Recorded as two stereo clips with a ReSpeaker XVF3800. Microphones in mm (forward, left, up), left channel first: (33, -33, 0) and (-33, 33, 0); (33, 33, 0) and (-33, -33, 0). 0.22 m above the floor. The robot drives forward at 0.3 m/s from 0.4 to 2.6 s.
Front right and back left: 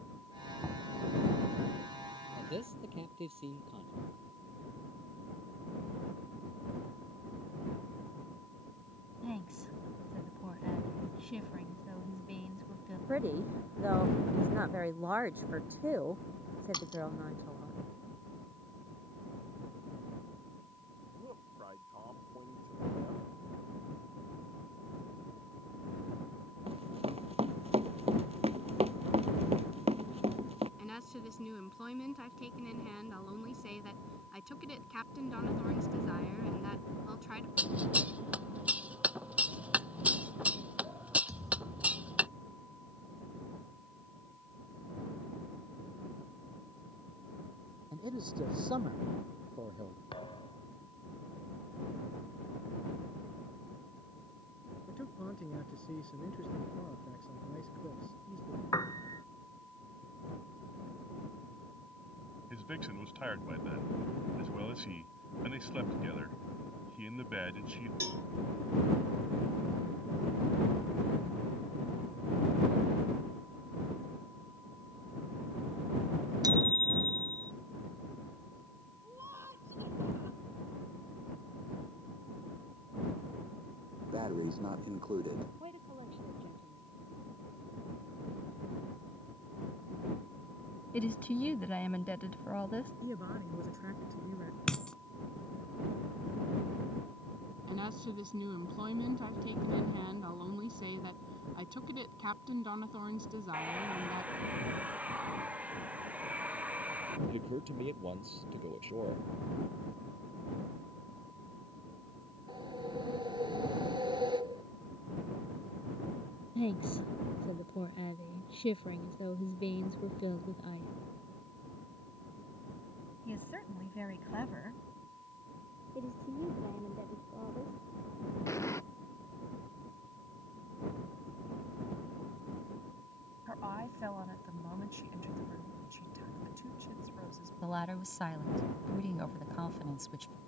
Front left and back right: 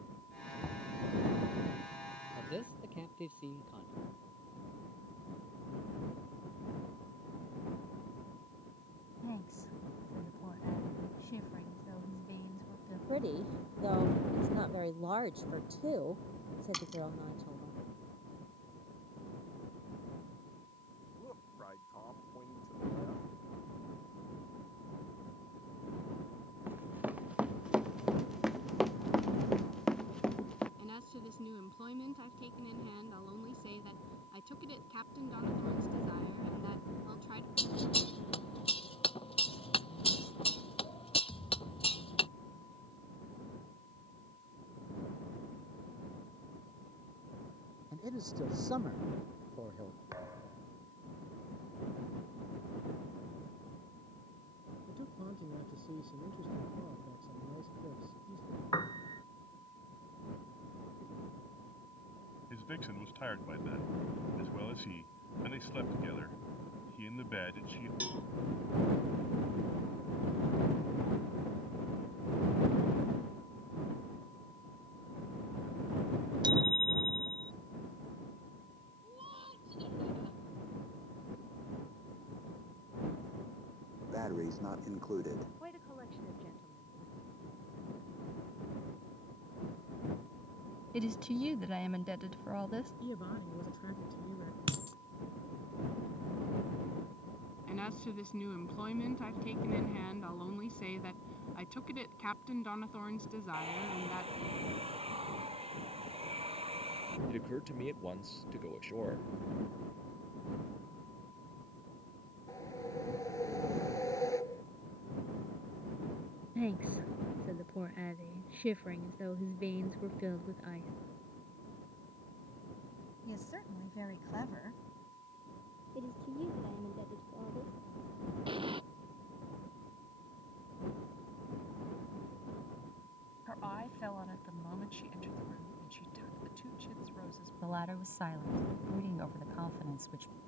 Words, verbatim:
At this, the captive seemed confident. Thanks, said the poor hag, shivering as though his veins were filled. Pretty, though he's not very large for two, said the girl nonchalantly. Look, cried Tom, pointing to the left. As to this new employment I've taken in hand, I'll only say that I took it at Captain Donnithorne's desire, and that I'll try to... And it is still summer, Thorhild. We took Ponting out to see some interesting claw effects on the ice cliffs east of... His vixen was tired by then, as well as he, and they slept together, he in the bed and she... Batteries not included. Quite a collection of gentlemen. It is to you that I am indebted for all this. Giovanni was attracted to Erect. And as to this new employment I've taken in hand, I'll only say that I took it at Captain Donnithorne's desire, and that... It occurred to me at once to go ashore. Thanks, said the poor Abbe, shivering as though his veins were filled with ice. He is certainly very clever. It is to you that I am indebted for all this. Her eye fell on it the moment she entered the room, and she tucked the two chintz roses. The latter was silent, brooding over the confidence which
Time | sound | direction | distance
0.6 | knocking | 50° left | ?
2.4 | a man speaking | 150° left | ?
9.2 | a woman speaking | 55° left | ?
13.1 | a woman speaking | 150° right | ?
16.7 | a splash | 40° right | ?
21.2 | a man speaking | 100° left | ?
26.7 | running footsteps | 155° left | ?
30.8 | a woman speaking | 140° right | ?
37.6 | scissors | 60° left | ?
41.3 | a thud | 85° left | ?
47.9 | a man speaking | 175° left | ?
50.1 | a thud | 75° right | ?
54.9 | a man speaking | 120° right | ?
58.7 | a piano | 10° left | ?
62.5 | a man speaking | 80° left | ?
68.0 | a cowbell | 165° left | ?
76.4 | a bicycle bell | 175° right | ?
79.0 | laughter | 160° right | ?
84.1 | breathing | 170° left | ?
85.6 | a woman speaking | 140° left | ?
90.9 | a woman speaking | 70° right | ?
93.0 | a woman speaking | 80° left | ?
94.7 | a dropped coin | 125° right | ?
97.7 | a woman speaking | 120° left | ?
103.5 | a hair dryer | 145° right | ?
107.3 | a man speaking | 135° left | ?
112.5 | a whoosh | 100° left | ?
116.5 | a woman speaking | 60° right | ?
123.2 | a woman speaking | 15° left | ?
126.0 | a woman speaking | 160° right | ?
128.5 | an explosion | 105° right | ?
133.5 | a woman speaking | 110° left | ?
137.6 | a woman speaking | 130° right | ?